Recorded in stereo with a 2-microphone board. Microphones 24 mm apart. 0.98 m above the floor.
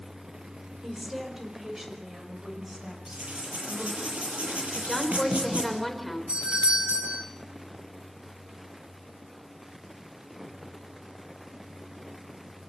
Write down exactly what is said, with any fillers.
He stabbed impatiently on the wooden steps. John forged ahead on one count.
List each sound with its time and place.
0.8 s a woman speaking: 15° right (ahead or behind), 4.5 m
3.1 s writing: 70° right (ahead or behind), 6.5 m
4.8 s a woman speaking: 15° left (ahead or behind), 4.5 m
6.3 s a doorbell: 50° right (ahead or behind), 2 m